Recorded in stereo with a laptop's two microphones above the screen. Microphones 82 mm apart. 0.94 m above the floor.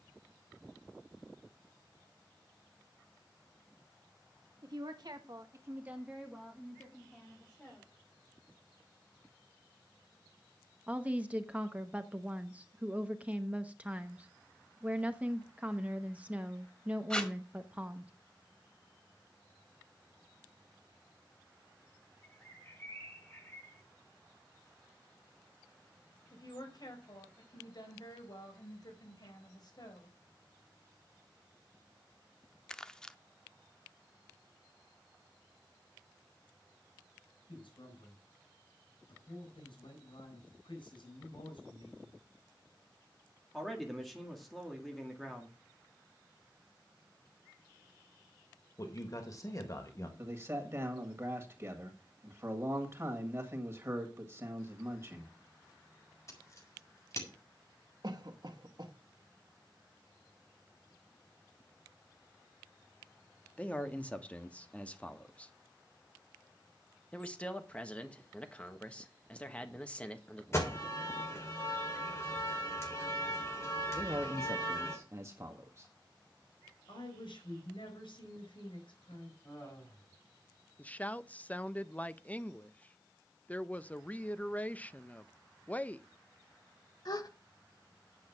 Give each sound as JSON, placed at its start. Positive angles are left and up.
{"t": 4.6, "sound": "a woman speaking", "side_deg": -60, "distance_m": 1.6}
{"t": 10.9, "sound": "a woman speaking", "side_deg": -15, "distance_m": 0.7}
{"t": 17.1, "sound": "tape being pulled", "side_deg": 10, "distance_m": 1.1}
{"t": 22.2, "sound": "a bird", "side_deg": 25, "distance_m": 3.0}
{"t": 26.3, "sound": "a woman speaking", "side_deg": 55, "distance_m": 4.5}
{"t": 32.7, "sound": "crumpling", "side_deg": 10, "distance_m": 0.5}
{"t": 37.5, "sound": "a man speaking", "side_deg": 85, "distance_m": 4.5}
{"t": 43.5, "sound": "a man speaking", "side_deg": 0, "distance_m": 2.0}
{"t": 48.8, "sound": "a man speaking", "side_deg": 45, "distance_m": 1.4}
{"t": 50.2, "sound": "a man speaking", "side_deg": -35, "distance_m": 1.6}
{"t": 56.3, "sound": "scissors", "side_deg": 40, "distance_m": 7.0}
{"t": 58.0, "sound": "a cough", "side_deg": -55, "distance_m": 1.1}
{"t": 63.6, "sound": "a man speaking", "side_deg": 15, "distance_m": 1.4}
{"t": 67.1, "sound": "a man speaking", "side_deg": 15, "distance_m": 1.4}
{"t": 70.5, "sound": "an alarm", "side_deg": 35, "distance_m": 6.0}
{"t": 74.0, "sound": "a man speaking", "side_deg": -35, "distance_m": 1.3}
{"t": 76.9, "sound": "a woman speaking", "side_deg": 85, "distance_m": 4.5}
{"t": 79.4, "sound": "laughter", "side_deg": 35, "distance_m": 6.5}
{"t": 80.8, "sound": "a woman speaking", "side_deg": 20, "distance_m": 0.6}
{"t": 87.0, "sound": "a gasp", "side_deg": 55, "distance_m": 1.1}